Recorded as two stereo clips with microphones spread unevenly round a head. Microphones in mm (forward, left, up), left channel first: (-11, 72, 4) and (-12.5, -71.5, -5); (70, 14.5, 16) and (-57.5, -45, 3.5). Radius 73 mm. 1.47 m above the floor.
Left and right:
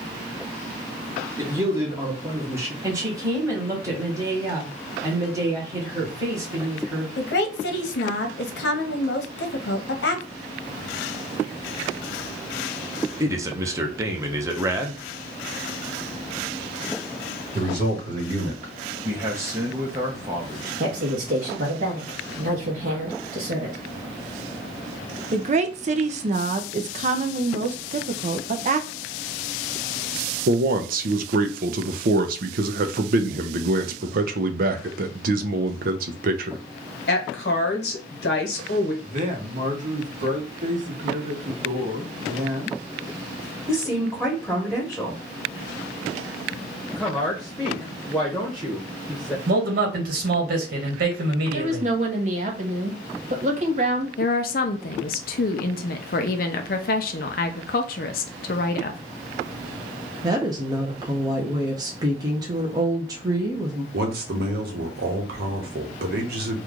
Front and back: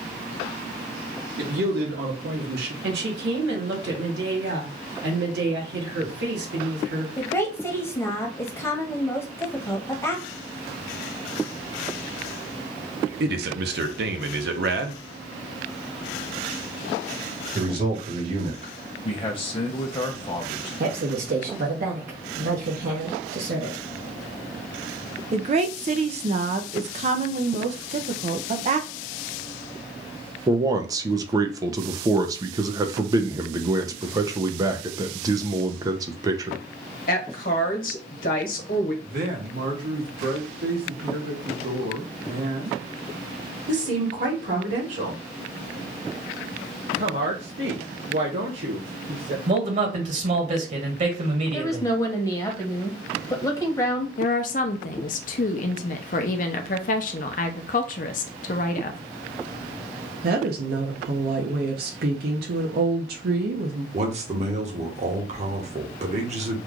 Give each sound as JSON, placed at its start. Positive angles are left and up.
{"t": 1.4, "sound": "a man speaking", "azimuth_deg": -160, "distance_m": 1.1}
{"t": 2.8, "sound": "a woman speaking", "azimuth_deg": -160, "distance_m": 1.6}
{"t": 7.2, "sound": "a woman speaking", "azimuth_deg": 100, "distance_m": 0.9}
{"t": 13.2, "sound": "a man speaking", "azimuth_deg": -160, "distance_m": 0.8}
{"t": 17.6, "sound": "a man speaking", "azimuth_deg": -120, "distance_m": 1.7}
{"t": 19.0, "sound": "a man speaking", "azimuth_deg": -20, "distance_m": 0.7}
{"t": 20.8, "sound": "a woman speaking", "azimuth_deg": -125, "distance_m": 1.1}
{"t": 25.3, "sound": "a woman speaking", "azimuth_deg": -120, "distance_m": 0.5}
{"t": 30.5, "sound": "a man speaking", "azimuth_deg": -90, "distance_m": 0.6}
{"t": 37.1, "sound": "a woman speaking", "azimuth_deg": 65, "distance_m": 1.1}
{"t": 39.0, "sound": "a man speaking", "azimuth_deg": -130, "distance_m": 1.3}
{"t": 43.7, "sound": "a woman speaking", "azimuth_deg": -175, "distance_m": 1.3}
{"t": 47.0, "sound": "a woman speaking", "azimuth_deg": 175, "distance_m": 1.0}
{"t": 49.5, "sound": "a man speaking", "azimuth_deg": -115, "distance_m": 1.7}
{"t": 51.5, "sound": "a woman speaking", "azimuth_deg": -45, "distance_m": 1.1}
{"t": 54.2, "sound": "a woman speaking", "azimuth_deg": 60, "distance_m": 0.6}
{"t": 60.2, "sound": "a woman speaking", "azimuth_deg": -155, "distance_m": 0.7}
{"t": 63.9, "sound": "a man speaking", "azimuth_deg": -110, "distance_m": 1.2}